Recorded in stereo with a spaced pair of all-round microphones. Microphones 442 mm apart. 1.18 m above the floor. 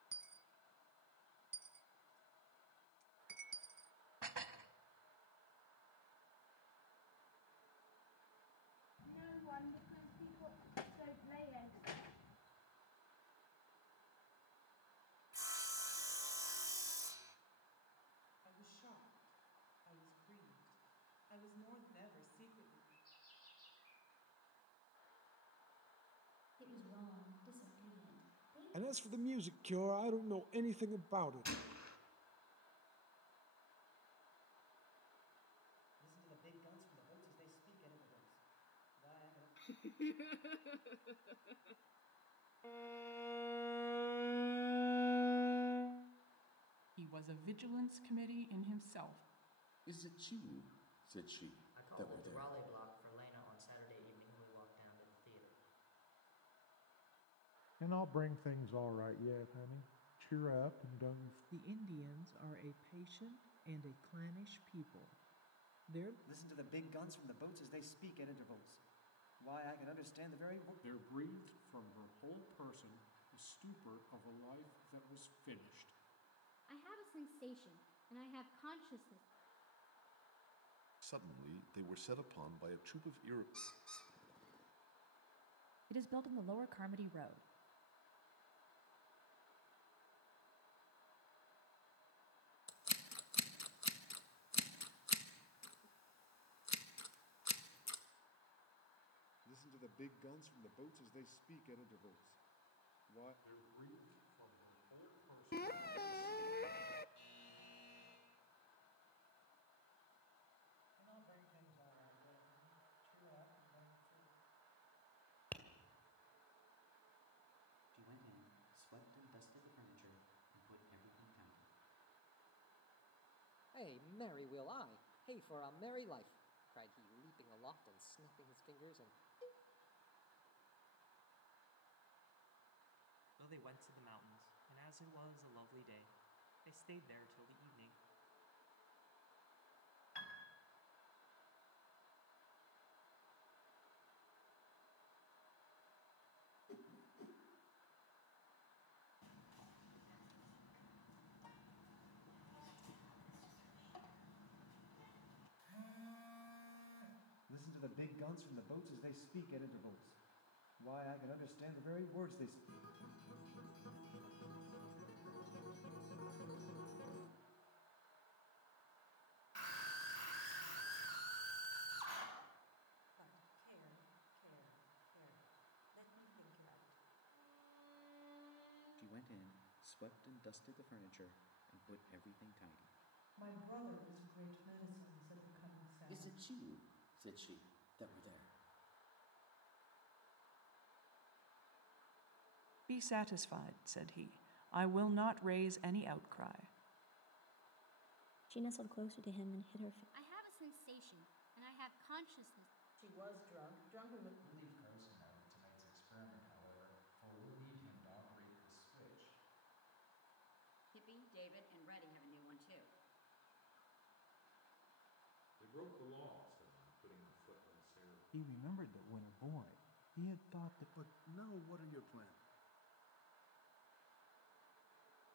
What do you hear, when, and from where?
0.1 s a dropped coin: 45° right (ahead or behind), 0.6 m
4.2 s dishes clattering: 65° right (ahead or behind), 1.0 m
9.0 s a child speaking: 80° left, 0.8 m
15.3 s sawing: 5° right (ahead or behind), 1.1 m
18.4 s a woman speaking: 20° left (ahead or behind), 6.5 m
22.9 s a bird: 30° left (ahead or behind), 8 m
26.6 s a woman speaking: 10° right (ahead or behind), 6 m
28.7 s a man speaking: 15° right (ahead or behind), 0.6 m
31.4 s a gunshot: 35° left (ahead or behind), 1.9 m
36.0 s a man speaking: 15° left (ahead or behind), 5.5 m
39.6 s laughter: 25° left (ahead or behind), 0.5 m
42.6 s a violin: 5° left (ahead or behind), 1.4 m
47.0 s a woman speaking: 60° right (ahead or behind), 1.3 m
49.9 s a man speaking: 10° left (ahead or behind), 1.8 m
51.8 s a man speaking: 45° left (ahead or behind), 4 m
57.8 s a man speaking: 60° left (ahead or behind), 0.6 m
61.5 s a woman speaking: 25° right (ahead or behind), 0.7 m
66.3 s a man speaking: 80° left, 1.7 m
70.8 s a man speaking: 50° left (ahead or behind), 1.5 m
76.7 s a woman speaking: centre (ahead or behind), 1.4 m
81.0 s a man speaking: 70° right (ahead or behind), 0.8 m
83.5 s a bird: centre (ahead or behind), 0.7 m
85.9 s a woman speaking: 60° right (ahead or behind), 0.6 m
92.7 s scissors: 35° left (ahead or behind), 1.3 m
99.5 s a man speaking: 15° left (ahead or behind), 1.3 m
103.4 s a man speaking: 85° left, 4.5 m
105.5 s a squeak: 20° left (ahead or behind), 0.7 m
107.2 s a buzzer: 65° left (ahead or behind), 5.5 m
111.0 s a man speaking: 80° right, 6.5 m
115.5 s tapping: 5° left (ahead or behind), 2 m
117.9 s a man speaking: 60° right (ahead or behind), 2.5 m
123.7 s a man speaking: 10° left (ahead or behind), 1.0 m
129.4 s a cowbell: 10° left (ahead or behind), 1.3 m
133.4 s a man speaking: 55° right (ahead or behind), 1.4 m
140.2 s a piano: 65° left (ahead or behind), 4.5 m
146.7 s a whoosh: 30° left (ahead or behind), 1.6 m
149.2 s whispering: 55° left (ahead or behind), 0.8 m
155.6 s a phone buzzing: 60° right (ahead or behind), 6.5 m
157.5 s a man speaking: 75° left (ahead or behind), 1.4 m
162.7 s a guitar: 30° left (ahead or behind), 2 m
169.6 s a scream: 70° right (ahead or behind), 6 m
173.2 s a woman speaking: 70° right (ahead or behind), 3 m
177.3 s a violin: 50° right (ahead or behind), 8 m
179.0 s a man speaking: 25° left (ahead or behind), 1.5 m
183.4 s a woman speaking: 80° right, 4.5 m
186.1 s a man speaking: 10° right (ahead or behind), 3 m
192.9 s a woman speaking: 65° right (ahead or behind), 0.7 m
198.5 s a woman speaking: 15° left (ahead or behind), 0.9 m
200.1 s a woman speaking: 55° right (ahead or behind), 0.9 m
203.0 s a woman speaking: 5° right (ahead or behind), 5 m
204.4 s a man speaking: 85° right, 7.5 m
210.9 s a woman speaking: 30° left (ahead or behind), 2.5 m
215.6 s a man speaking: 30° left (ahead or behind), 4.5 m
218.3 s a man speaking: 65° left (ahead or behind), 0.7 m
220.9 s a man speaking: 35° left (ahead or behind), 1.0 m